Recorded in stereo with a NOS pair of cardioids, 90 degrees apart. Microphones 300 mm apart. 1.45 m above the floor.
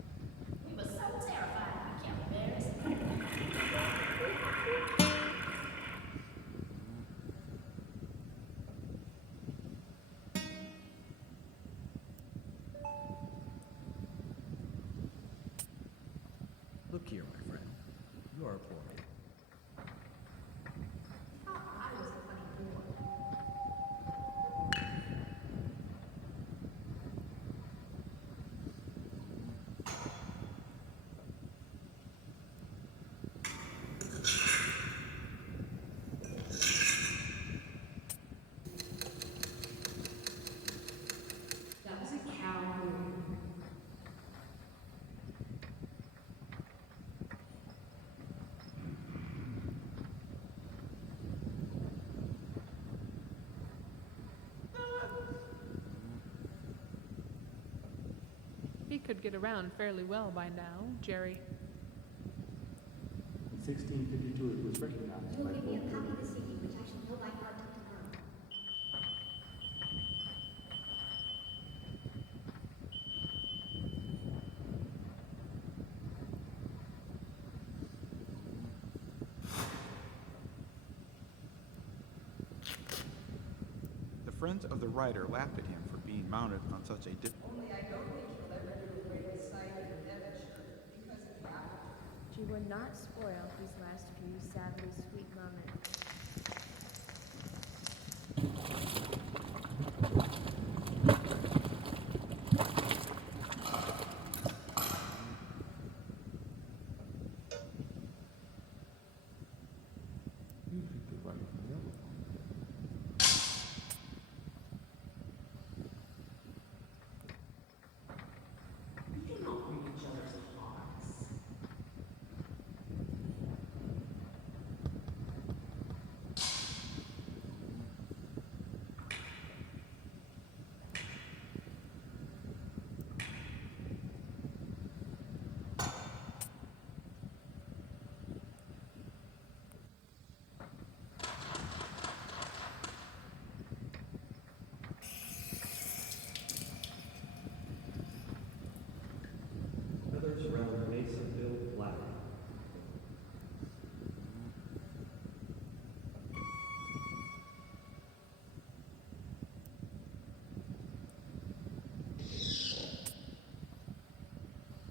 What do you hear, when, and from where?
0.6 s a woman speaking: 60° right, 8 m; by 2.7 s 45° right, 6.5 m
2.8 s a toilet flushing: 5° right, 2.5 m
5.0 s a guitar: 20° left, 0.6 m
10.3 s a guitar: 40° right, 1.6 m
12.7 s a ringtone: 50° right, 2 m
16.9 s a man speaking: 55° left, 1.2 m
21.3 s a woman speaking: 70° right, 6 m
22.9 s a piano: 45° right, 6.5 m
24.7 s dishes clattering: 50° left, 1.4 m
29.9 s dishes clattering: 60° right, 7 m
33.4 s cutlery clinking: 40° right, 3.5 m
38.6 s ticking: 30° right, 1.4 m
41.8 s a woman speaking: 45° right, 7 m
48.7 s throat clearing: 20° right, 4 m
54.7 s a shout: 40° right, 3.5 m
58.9 s a woman speaking: 50° right, 0.6 m
63.5 s a man speaking: 10° left, 5 m
65.3 s a woman speaking: 30° right, 6 m
68.5 s a fire alarm: 60° left, 6.5 m
79.4 s a whoosh: 45° left, 4.5 m
82.6 s tape being pulled: 45° left, 0.9 m
84.3 s a man speaking: 65° right, 0.8 m
87.4 s a woman speaking: 55° right, 8.5 m
92.3 s a woman speaking: 55° left, 1.3 m
95.8 s frying: 10° left, 1.3 m
98.4 s boiling: 20° right, 0.5 m
103.6 s a dropped coin: 20° right, 4 m
107.5 s a cowbell: 60° right, 0.7 m
110.7 s a man speaking: 15° right, 1.4 m
113.2 s breaking glass: 50° left, 1.7 m
119.1 s a woman speaking: 60° left, 4.5 m
124.8 s tapping: 15° right, 0.6 m
126.4 s breaking glass: 55° left, 6 m
129.0 s a crack: 35° right, 5.5 m
135.8 s dishes clattering: 15° right, 3 m
141.2 s a whoosh: 20° left, 2.5 m
145.0 s a running tap: 45° left, 1.3 m
150.1 s a man speaking: 60° right, 2.5 m
156.3 s a violin: 45° left, 1.7 m
162.2 s a squeak: 25° left, 2.5 m